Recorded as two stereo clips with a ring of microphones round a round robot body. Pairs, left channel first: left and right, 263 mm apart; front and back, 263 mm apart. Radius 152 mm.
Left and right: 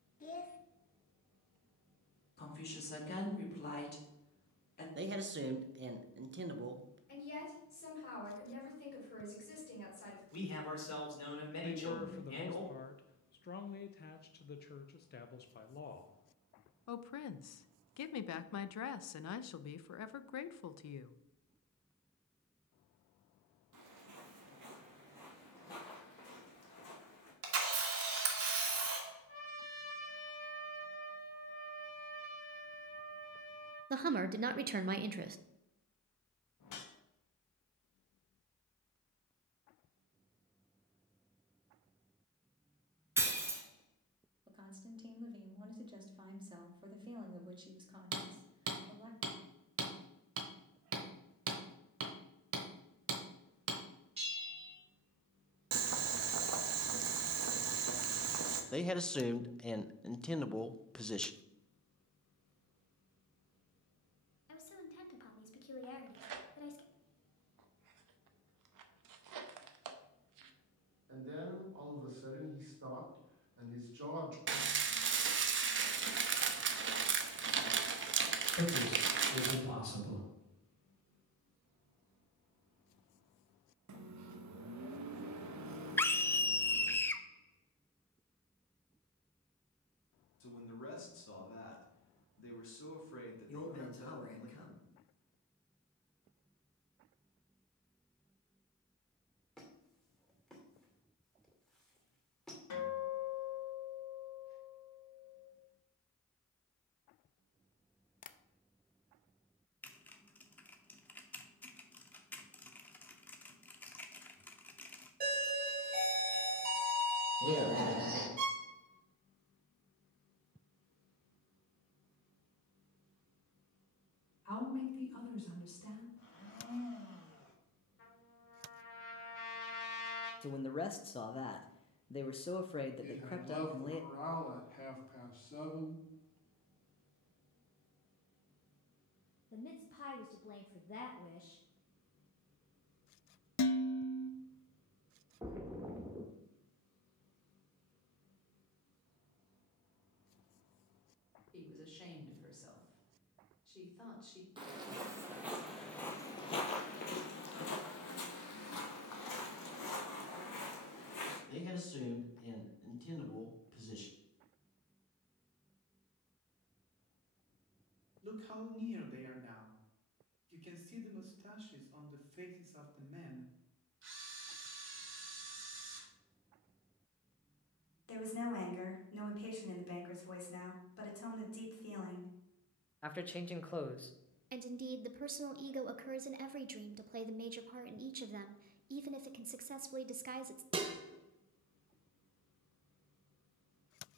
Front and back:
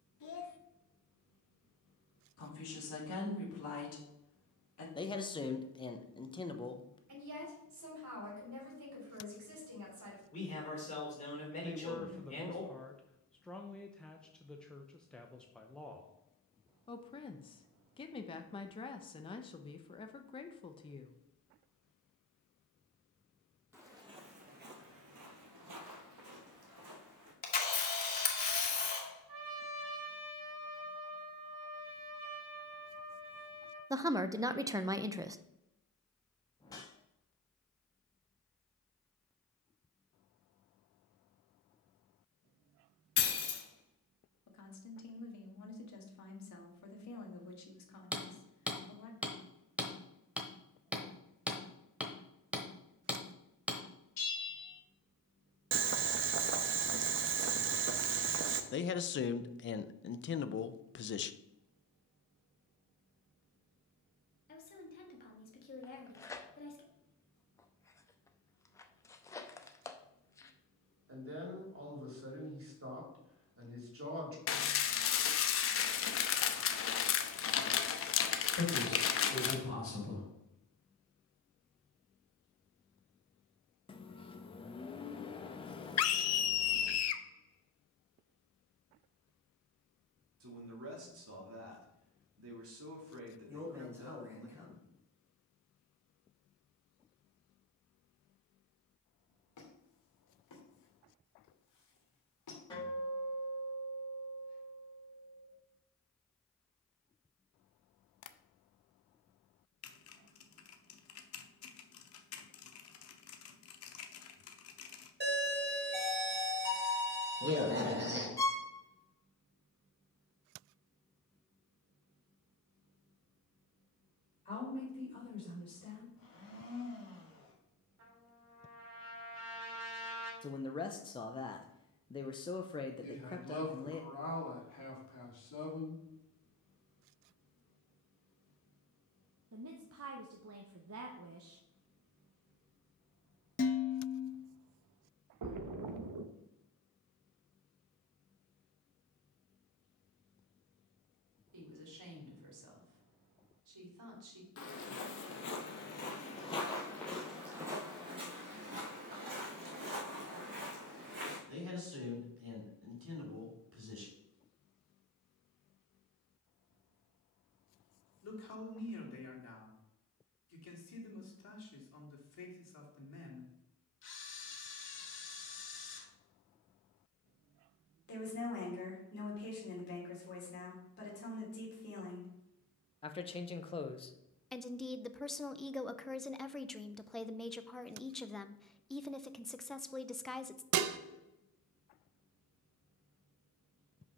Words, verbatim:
Yes. Confucius again replied, and they had assumed an untenable. And yet, somehow, I could never think of her as existing outside of... We have ourselves known of many children, for the most part, strongly attached to the church established by law. Oh, Prince, give me back my dress, and I shall be forever grateful to you. The Hummer did not return my interest. But Constantine Levine wanted to justify himself for the failing of which he was conscious. They had assumed an untenable position. And then, all of a sudden, he stopped, and his jaw dropped. It was impossible. So when the rest saw that, they were so afraid that the old man's hour had come. Yes. I'll make the others understand. So when the rest saw that, they were so afraid that they crept up and lay it. Corral at half past seven. The mince pie was to blame for that wish. He was ashamed of herself. She thought she... They had assumed an untenable position. Look how near they are now. You can see the mustaches on the faces of the men. There was no anger, no impatience in the banker's voice now, but a tone of deep feeling. After changing clothes. And indeed, the personal ego occurs in every dream to play the major part in each of them, even if it can successfully disguise its...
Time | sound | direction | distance
0.2 | a child speaking | 30° left | 1.2 m
2.4 | a woman speaking | 40° left | 2 m
5.0 | a man speaking | 65° right | 1.0 m
7.1 | a woman speaking | 150° left | 3 m
10.3 | a man speaking | 65° left | 3.5 m
11.6 | a man speaking | 85° left | 0.6 m
16.9 | a woman speaking | 70° left | 0.6 m
23.7 | footsteps | 100° right | 2 m
27.4 | a camera shutter | 55° right | 1.9 m
29.3 | a trumpet | 150° left | 3 m
33.9 | a woman speaking | 110° right | 0.5 m
36.6 | a whoosh | 80° left | 1.1 m
43.2 | breaking glass | 15° right | 1.1 m
44.5 | a woman speaking | 15° right | 1.8 m
48.1 | hammering | 95° right | 0.9 m
54.2 | a bell | 20° right | 3 m
55.7 | boiling | 130° right | 0.6 m
58.7 | a man speaking | 5° left | 0.6 m
64.5 | a woman speaking | 60° left | 1.5 m
65.8 | tearing paper | 80° right | 0.8 m
71.1 | a man speaking | 140° right | 2.5 m
74.5 | dishes clattering | 40° right | 0.8 m
78.6 | a man speaking | 55° left | 3.5 m
83.9 | a microwave | 70° right | 0.9 m
86.0 | a scream | 10° left | 0.8 m
90.4 | a man speaking | 135° left | 1.9 m
93.5 | a man speaking | 100° left | 2.5 m
99.6 | a squeak | straight ahead | 2.5 m
102.7 | a guitar | 75° left | 2.5 m
108.2 | tapping | 25° left | 0.5 m
109.8 | typing on a keyboard | 10° left | 0.6 m
115.2 | a doorbell | 140° right | 2.0 m
118.4 | a violin | 80° right | 1.3 m
124.5 | a woman speaking | 65° left | 3.5 m
126.2 | a blender | 45° left | 2.5 m
128.0 | a trumpet | 145° left | 3.5 m
130.4 | a man speaking | 50° left | 0.6 m
133.0 | a man speaking | 35° left | 2.5 m
139.5 | a woman speaking | 150° left | 0.7 m
143.6 | dishes clattering | 65° left | 0.7 m
145.4 | a splash | 170° right | 0.7 m
151.5 | a woman speaking | 175° left | 2.5 m
154.6 | footsteps | 20° right | 1.5 m
161.5 | a man speaking | 135° left | 3.5 m
168.2 | a man speaking | 25° right | 3 m
174.0 | a camera shutter | 45° right | 1.7 m
178.1 | a woman speaking | 55° left | 3 m
183.0 | a man speaking | 15° left | 0.7 m
184.5 | a woman speaking | 85° right | 0.6 m
190.7 | dishes clattering | 160° right | 0.5 m